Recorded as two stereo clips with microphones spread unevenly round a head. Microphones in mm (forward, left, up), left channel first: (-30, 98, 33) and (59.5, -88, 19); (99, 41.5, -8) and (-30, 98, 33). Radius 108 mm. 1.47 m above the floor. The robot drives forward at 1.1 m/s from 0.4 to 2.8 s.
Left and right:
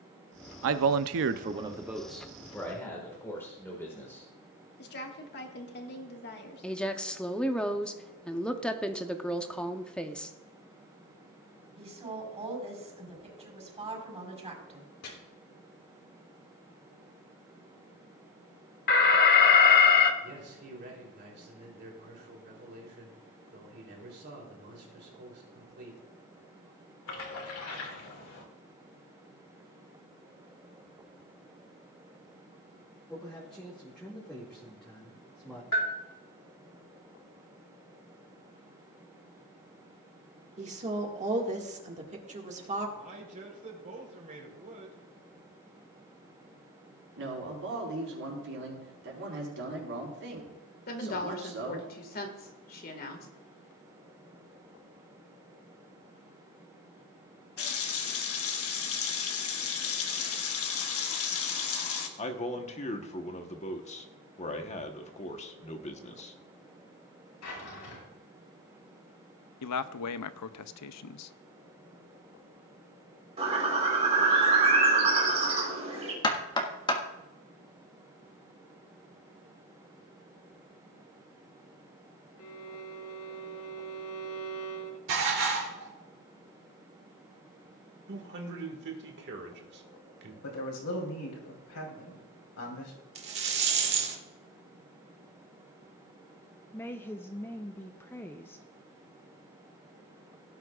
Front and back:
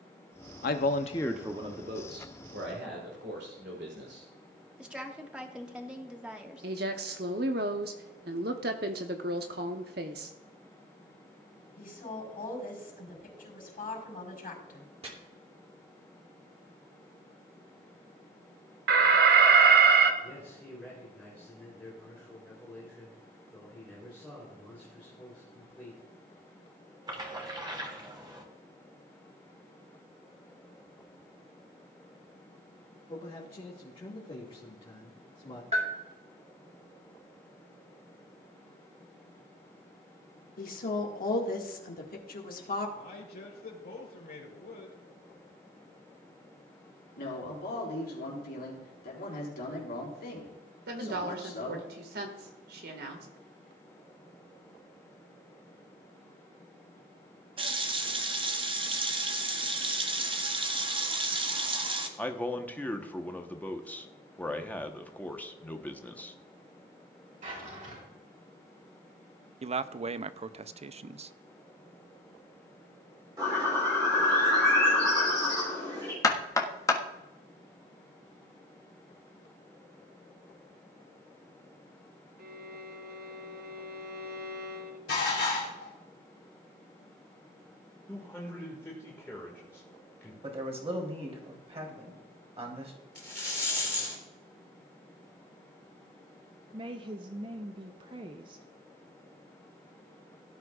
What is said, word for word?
I volunteered for one of the boats, where I had, of course, no business. Distracted by contending desires. Ajax slowly rose and looked up into the girl's calm face. He saw all this, and the picture was far from unattractive. Yes, he recognized them in their martial revelation, though he never saw the monstrous host complete. Hope I have a chance to return the favor sometime. Smile. He saw all this, and the picture was far... I judge that both are made of wood. No, a law leaves one feeling that one has done a wrong thing. Seven dollars and forty-two cents, she announced. I volunteered for one of the boats, where I had, of course, no business. He laughed away my protestations. two hundred fifty carriages. But there was little need of peddling on this. May his name be praised.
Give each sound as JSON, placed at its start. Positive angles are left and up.
{"t": 0.6, "sound": "a man speaking", "azimuth_deg": -40, "distance_m": 0.8}
{"t": 4.8, "sound": "a woman speaking", "azimuth_deg": 75, "distance_m": 1.7}
{"t": 6.6, "sound": "a woman speaking", "azimuth_deg": -160, "distance_m": 0.7}
{"t": 11.8, "sound": "a woman speaking", "azimuth_deg": -5, "distance_m": 5.5}
{"t": 15.0, "sound": "chopping", "azimuth_deg": 115, "distance_m": 2.5}
{"t": 18.9, "sound": "an alarm", "azimuth_deg": 160, "distance_m": 1.0}
{"t": 20.2, "sound": "a man speaking", "azimuth_deg": -110, "distance_m": 3.5}
{"t": 27.1, "sound": "a splash", "azimuth_deg": 95, "distance_m": 2.5}
{"t": 33.1, "sound": "a man speaking", "azimuth_deg": 30, "distance_m": 2.0}
{"t": 35.7, "sound": "a bell", "azimuth_deg": 120, "distance_m": 2.5}
{"t": 40.6, "sound": "a woman speaking", "azimuth_deg": -5, "distance_m": 1.9}
{"t": 43.0, "sound": "a man speaking", "azimuth_deg": -10, "distance_m": 4.0}
{"t": 47.2, "sound": "a man speaking", "azimuth_deg": -35, "distance_m": 4.5}
{"t": 50.9, "sound": "a woman speaking", "azimuth_deg": 165, "distance_m": 1.8}
{"t": 57.6, "sound": "a running tap", "azimuth_deg": 115, "distance_m": 1.4}
{"t": 62.2, "sound": "a man speaking", "azimuth_deg": 55, "distance_m": 1.1}
{"t": 67.4, "sound": "a drawer", "azimuth_deg": 130, "distance_m": 5.5}
{"t": 69.6, "sound": "a man speaking", "azimuth_deg": 115, "distance_m": 0.6}
{"t": 73.4, "sound": "a bird", "azimuth_deg": -130, "distance_m": 4.0}
{"t": 76.2, "sound": "knocking", "azimuth_deg": 50, "distance_m": 1.5}
{"t": 82.4, "sound": "a violin", "azimuth_deg": 140, "distance_m": 1.0}
{"t": 85.1, "sound": "dishes clattering", "azimuth_deg": -65, "distance_m": 3.0}
{"t": 88.1, "sound": "a man speaking", "azimuth_deg": -105, "distance_m": 1.8}
{"t": 90.4, "sound": "a man speaking", "azimuth_deg": 105, "distance_m": 3.5}
{"t": 93.2, "sound": "a rattle", "azimuth_deg": -105, "distance_m": 2.0}
{"t": 96.7, "sound": "a woman speaking", "azimuth_deg": -170, "distance_m": 0.5}